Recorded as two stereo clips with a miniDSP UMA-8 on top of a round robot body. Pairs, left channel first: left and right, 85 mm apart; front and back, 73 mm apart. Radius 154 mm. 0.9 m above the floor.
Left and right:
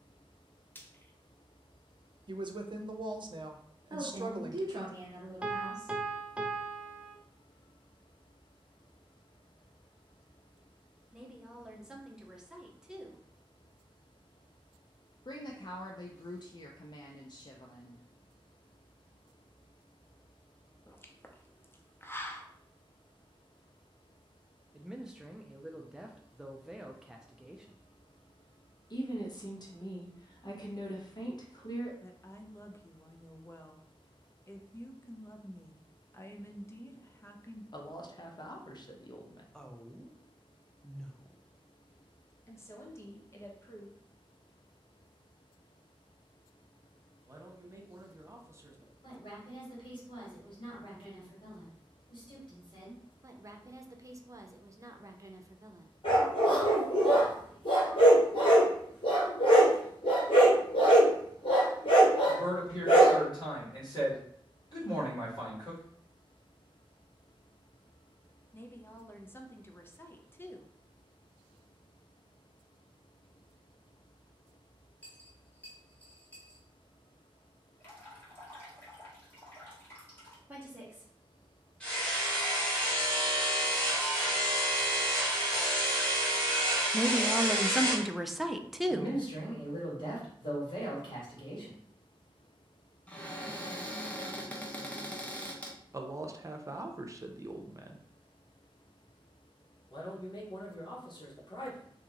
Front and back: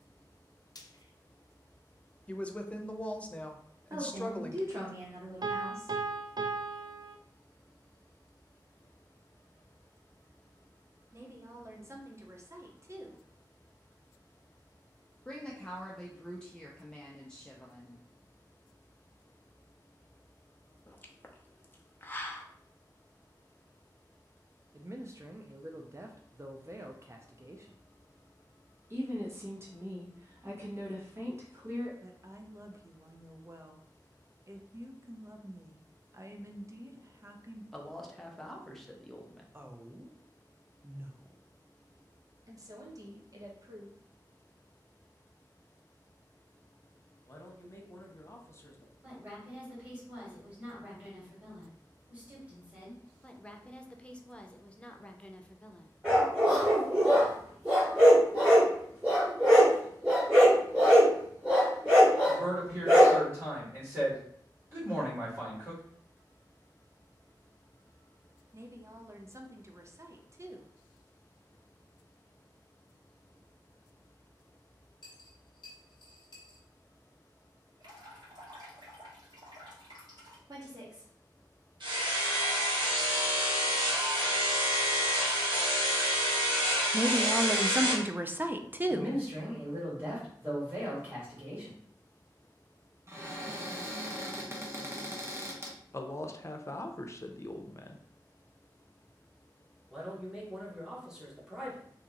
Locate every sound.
0.8 s frying: 25° left, 0.6 m
2.3 s a woman speaking: 75° right, 0.7 m
3.9 s a woman speaking: 130° right, 0.8 m
5.4 s a piano: 165° right, 0.6 m
11.1 s a woman speaking: 170° right, 1.0 m
15.2 s a woman speaking: 75° left, 0.6 m
20.9 s a pop: 45° left, 0.7 m
24.7 s a man speaking: 170° right, 0.5 m
28.9 s a woman speaking: 125° left, 1.1 m
32.0 s a woman speaking: 140° left, 0.7 m
37.7 s a man speaking: 85° left, 0.8 m
39.5 s a woman speaking: 165° left, 0.7 m
42.5 s a woman speaking: 145° left, 0.9 m
47.3 s a man speaking: 45° right, 0.9 m
49.0 s a woman speaking: 110° left, 1.8 m
53.2 s a woman speaking: 70° right, 0.7 m
56.0 s a dog barking: 105° left, 1.5 m
62.3 s a man speaking: 125° left, 1.6 m
68.5 s a woman speaking: 145° left, 0.7 m
75.0 s a dropped coin: 15° left, 0.6 m
77.8 s dripping: 155° left, 1.9 m
80.5 s a woman speaking: 165° right, 1.3 m
81.8 s hammering: 165° left, 0.7 m
86.9 s a woman speaking: 175° right, 0.5 m
88.9 s a man speaking: 110° left, 1.7 m
93.1 s a cupboard door: 155° left, 1.1 m
95.9 s a man speaking: 45° right, 0.6 m
99.9 s a man speaking: 100° left, 1.3 m